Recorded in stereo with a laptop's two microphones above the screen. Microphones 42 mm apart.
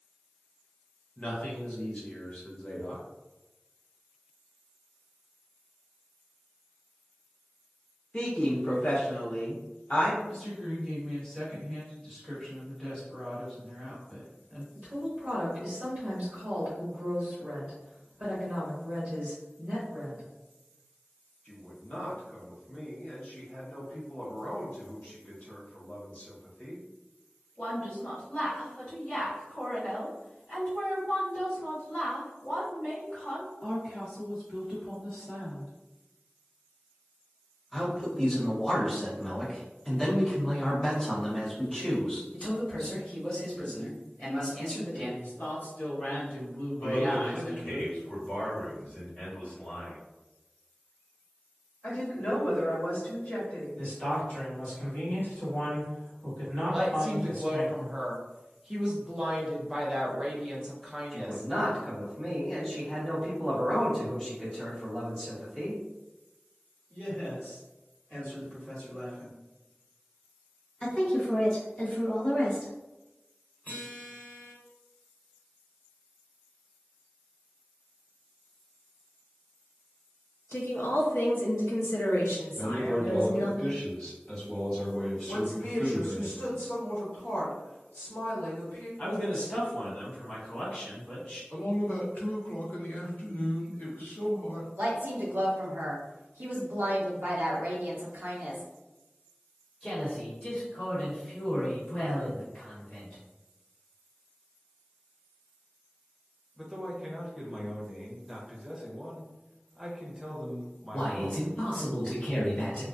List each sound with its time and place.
1.2 s a man speaking: 35° left (ahead or behind), 0.7 m
8.1 s a woman speaking: 35° left (ahead or behind), 0.5 m
10.3 s a woman speaking: 10° left (ahead or behind), 1.3 m
14.8 s a woman speaking: 35° right (ahead or behind), 0.8 m
21.4 s a man speaking: 40° left (ahead or behind), 0.8 m
27.6 s a woman speaking: 35° left (ahead or behind), 1.4 m
33.6 s a woman speaking: 5° left (ahead or behind), 1.2 m
37.7 s a man speaking: 15° left (ahead or behind), 0.8 m
42.3 s a man speaking: 30° left (ahead or behind), 0.9 m
45.2 s a man speaking: 50° left (ahead or behind), 0.8 m
46.8 s a man speaking: 35° left (ahead or behind), 1.6 m
51.8 s a woman speaking: 45° left (ahead or behind), 1.5 m
53.8 s a man speaking: 40° left (ahead or behind), 1.5 m
56.7 s a woman speaking: 20° right (ahead or behind), 0.6 m
61.1 s a man speaking: centre (ahead or behind), 1.1 m
66.9 s a man speaking: 40° left (ahead or behind), 1.4 m
70.8 s a woman speaking: 25° left (ahead or behind), 0.8 m
73.7 s a guitar: 40° left (ahead or behind), 1.5 m
80.5 s a woman speaking: 65° left (ahead or behind), 0.6 m
82.6 s a man speaking: 15° left (ahead or behind), 1.5 m
85.3 s a woman speaking: 65° left (ahead or behind), 1.1 m
89.0 s a man speaking: 30° left (ahead or behind), 0.7 m
91.5 s a man speaking: 45° left (ahead or behind), 0.6 m
94.8 s a woman speaking: 50° right (ahead or behind), 0.6 m
99.8 s a man speaking: 25° left (ahead or behind), 1.2 m
106.6 s a man speaking: 15° right (ahead or behind), 0.5 m
110.9 s a man speaking: 30° left (ahead or behind), 0.8 m